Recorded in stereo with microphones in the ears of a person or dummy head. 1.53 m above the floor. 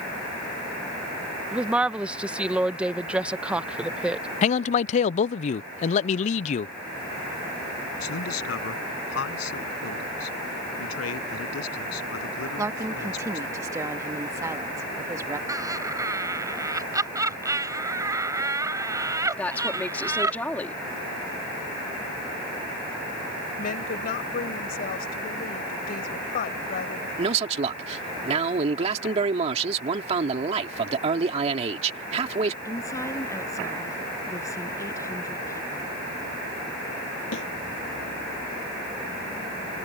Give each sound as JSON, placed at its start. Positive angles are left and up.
{"t": 1.5, "sound": "a woman speaking", "side_deg": -5}
{"t": 4.4, "sound": "a man speaking", "side_deg": 45}
{"t": 8.0, "sound": "a man speaking", "side_deg": 80}
{"t": 12.6, "sound": "a woman speaking", "side_deg": -20}
{"t": 15.5, "sound": "laughter", "side_deg": -20}
{"t": 19.4, "sound": "a woman speaking", "side_deg": 10}
{"t": 23.6, "sound": "a woman speaking", "side_deg": 50}
{"t": 27.2, "sound": "a man speaking", "side_deg": -35}
{"t": 32.6, "sound": "a woman speaking", "side_deg": 15}
{"t": 37.3, "sound": "a snare drum", "side_deg": 85}